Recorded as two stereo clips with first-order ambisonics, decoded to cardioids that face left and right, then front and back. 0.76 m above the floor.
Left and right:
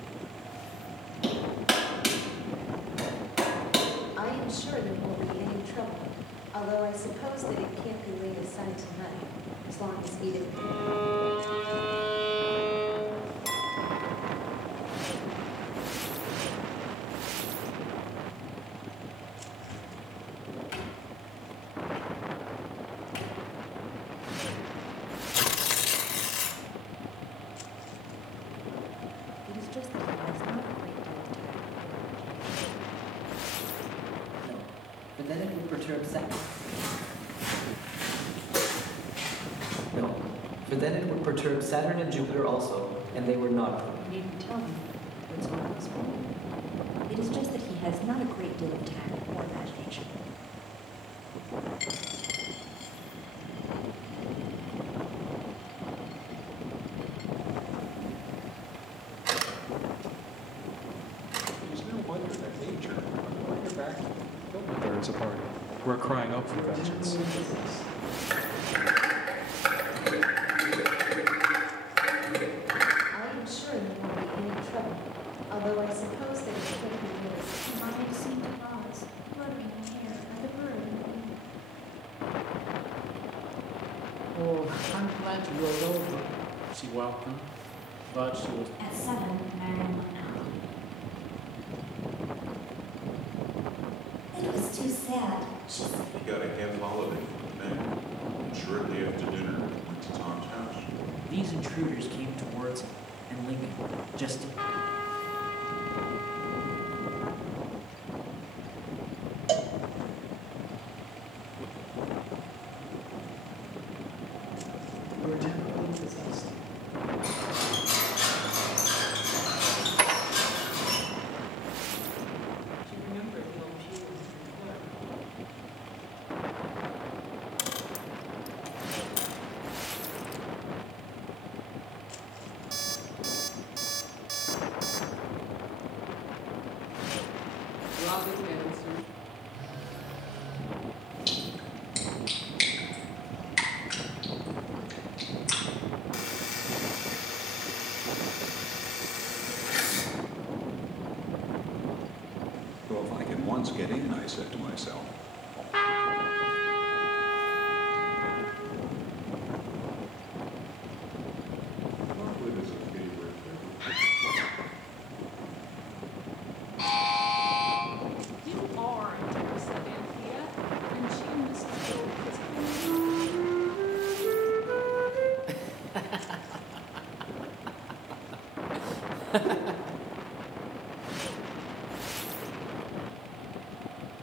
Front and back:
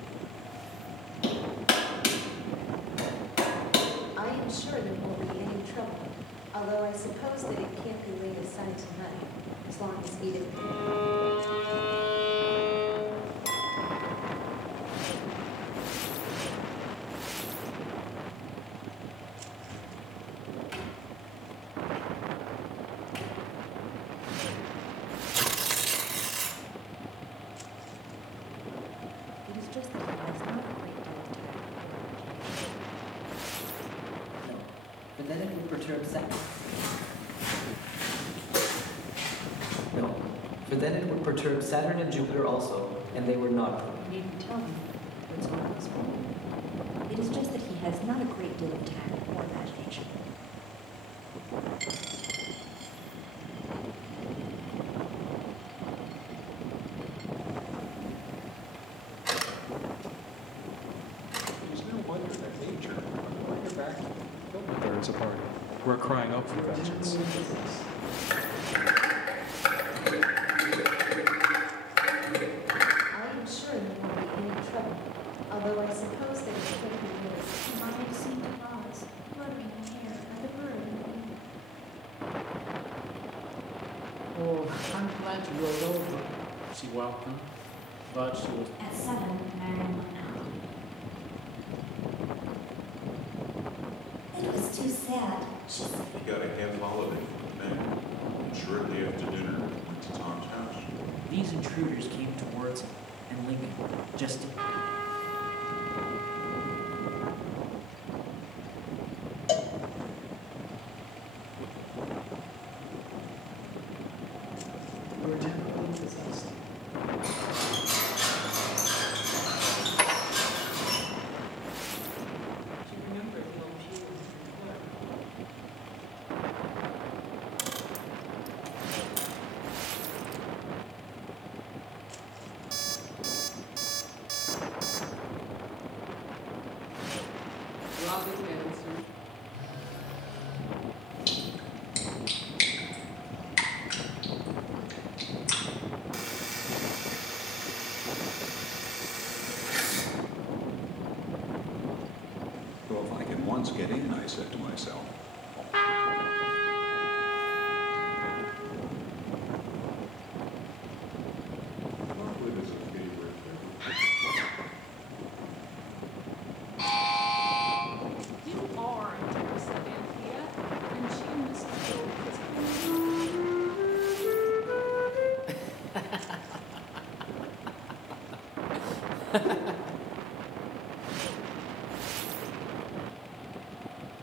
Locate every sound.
1.2 s hammering: straight ahead, 3 m
4.2 s a woman speaking: 30° left, 2 m
10.5 s a violin: 25° right, 2.5 m
13.4 s a clink: 10° left, 2 m
19.6 s a cupboard door: 80° left, 3 m
25.3 s tearing paper: 110° left, 0.7 m
29.5 s a woman speaking: 165° right, 0.9 m
34.4 s a man speaking: 55° right, 1.4 m
36.3 s footsteps: 10° right, 2.5 m; by 39.8 s 15° left, 3.5 m
39.9 s a man speaking: 40° right, 2 m
44.0 s a woman speaking: straight ahead, 2 m
47.1 s a woman speaking: 135° right, 1.1 m
51.8 s a dropped coin: 120° left, 0.5 m
57.8 s a camera shutter: 80° right, 1.0 m
61.6 s a man speaking: 10° right, 1.7 m
64.7 s a man speaking: 5° left, 0.8 m
66.5 s a man speaking: 35° left, 2.5 m
68.3 s typing on a keyboard: 15° right, 1.5 m
73.1 s a woman speaking: 15° left, 3 m
77.7 s a woman speaking: 50° left, 1.9 m
84.3 s a man speaking: 100° right, 1.0 m
88.8 s a woman speaking: 70° left, 5.5 m
94.3 s a woman speaking: 20° right, 4 m
96.1 s a man speaking: 30° right, 2 m
101.3 s a man speaking: 165° right, 1.0 m
104.6 s a trumpet: 110° left, 1.2 m
109.5 s a cowbell: 45° right, 0.9 m
115.2 s a man speaking: 15° left, 2.5 m
117.2 s cutlery clinking: 65° left, 4.5 m
120.0 s dishes clattering: 65° right, 1.2 m
122.8 s a woman speaking: 25° left, 3.5 m
127.6 s a dropped coin: 110° left, 0.5 m
132.7 s an alarm clock: 140° right, 1.0 m
135.1 s knocking: 105° left, 1.2 m
138.0 s a woman speaking: 70° left, 1.3 m
139.5 s a phone buzzing: 35° right, 2.5 m
141.3 s a splash: 15° left, 2.5 m
146.1 s a buzzer: 85° left, 1.4 m
152.9 s a man speaking: 30° right, 0.9 m
155.7 s a trumpet: 25° left, 2.5 m
162.2 s a man speaking: 10° right, 1.9 m
163.8 s a scream: 55° left, 2.5 m
166.8 s a buzzer: 35° left, 4.5 m
168.4 s a woman speaking: 75° left, 0.6 m
172.5 s a flute: 45° right, 0.8 m
175.5 s laughter: 60° right, 0.5 m
179.4 s a whoosh: 30° right, 1.2 m